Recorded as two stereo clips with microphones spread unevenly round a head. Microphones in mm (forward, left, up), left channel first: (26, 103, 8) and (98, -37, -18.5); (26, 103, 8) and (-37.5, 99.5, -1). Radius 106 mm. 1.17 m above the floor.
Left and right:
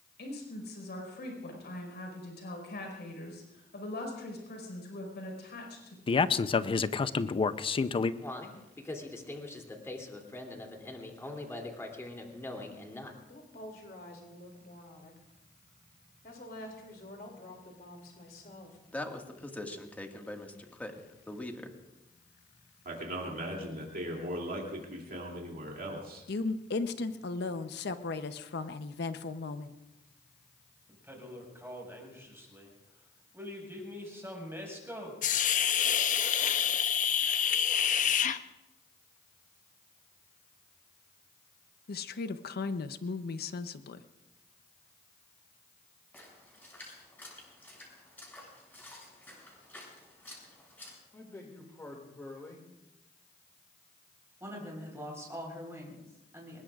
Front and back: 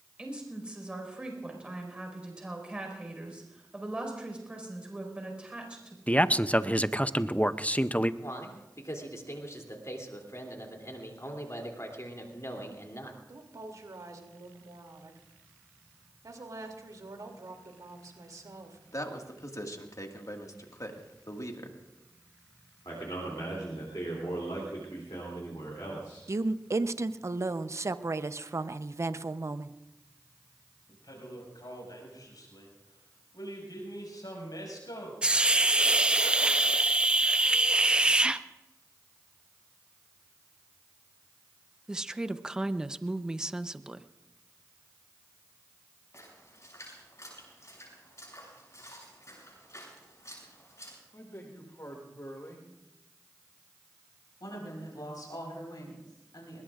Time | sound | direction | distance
0.2 | a woman speaking | 110° left | 5 m
6.1 | a man speaking | 70° left | 0.6 m
8.2 | a man speaking | 40° left | 3 m
13.3 | a woman speaking | 170° left | 3 m
18.9 | a man speaking | 35° left | 2.0 m
22.9 | a man speaking | 50° right | 3 m
26.3 | a woman speaking | 140° left | 0.8 m
30.9 | a man speaking | 10° left | 6 m
35.2 | a hiss | 105° left | 0.7 m
41.9 | a woman speaking | 105° left | 0.9 m
46.1 | a splash | 40° left | 7 m
51.1 | a man speaking | 40° left | 2.5 m
54.4 | a woman speaking | 10° left | 4.5 m